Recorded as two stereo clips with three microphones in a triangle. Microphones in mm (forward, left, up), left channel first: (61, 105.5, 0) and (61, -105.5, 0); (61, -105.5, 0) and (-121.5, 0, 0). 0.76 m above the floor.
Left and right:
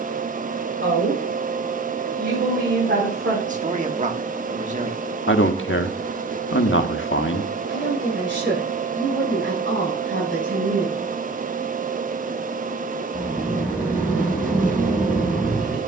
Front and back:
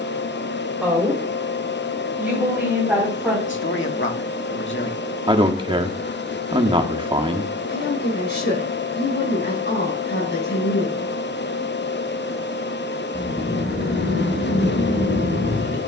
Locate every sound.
0.8 s a woman speaking: 125° right, 2.5 m
3.5 s a man speaking: 40° right, 1.5 m
5.3 s a man speaking: 85° left, 1.1 m
7.7 s a woman speaking: 60° right, 7.5 m
13.1 s a sliding door: 10° right, 5 m